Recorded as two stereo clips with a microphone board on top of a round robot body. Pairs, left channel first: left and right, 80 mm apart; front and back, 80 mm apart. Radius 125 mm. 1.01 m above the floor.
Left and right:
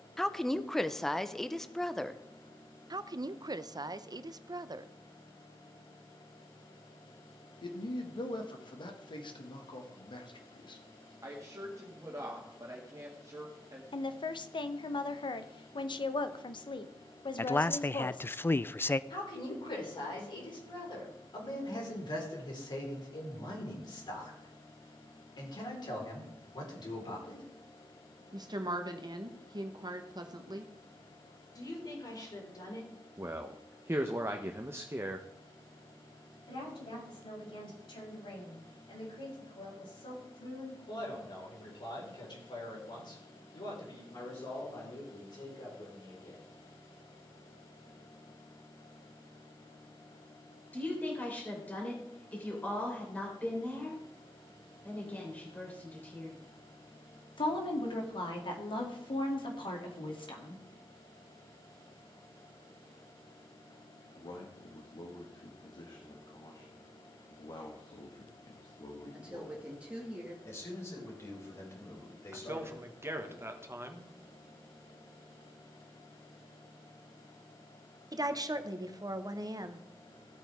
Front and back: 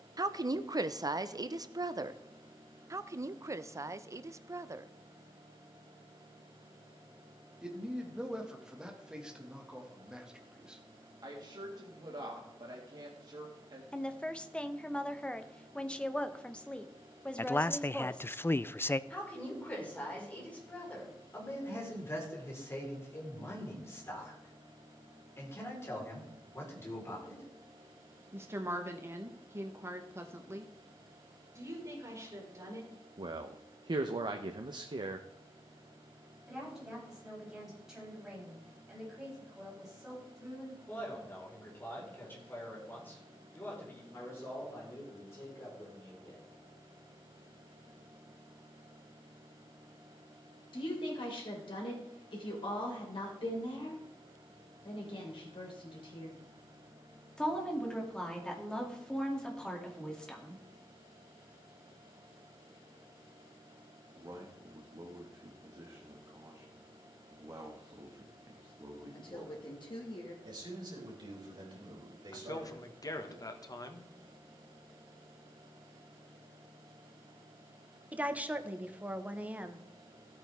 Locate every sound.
0.2 s a woman speaking: 175° left, 0.9 m
2.9 s a woman speaking: 125° right, 0.6 m
7.6 s a man speaking: 100° left, 1.8 m
11.2 s a woman speaking: 140° right, 2.0 m
13.9 s a woman speaking: 80° left, 0.9 m
17.4 s a man speaking: 45° left, 0.5 m
19.1 s a woman speaking: 75° left, 5 m
21.3 s a man speaking: 60° left, 4 m
28.3 s a woman speaking: 120° right, 1.1 m
31.6 s a woman speaking: 130° left, 4.5 m
33.2 s a man speaking: 150° right, 0.7 m
36.5 s a woman speaking: 95° left, 8 m
40.9 s a man speaking: 65° left, 4.5 m
44.1 s a man speaking: 60° left, 5 m
50.7 s a woman speaking: 20° left, 3.5 m
57.4 s a woman speaking: 80° left, 2.5 m
64.2 s a man speaking: 125° left, 1.7 m
69.1 s a woman speaking: 15° right, 1.9 m
70.4 s a man speaking: 145° left, 4 m
72.3 s a man speaking: 35° right, 1.6 m
78.1 s a woman speaking: 110° right, 1.1 m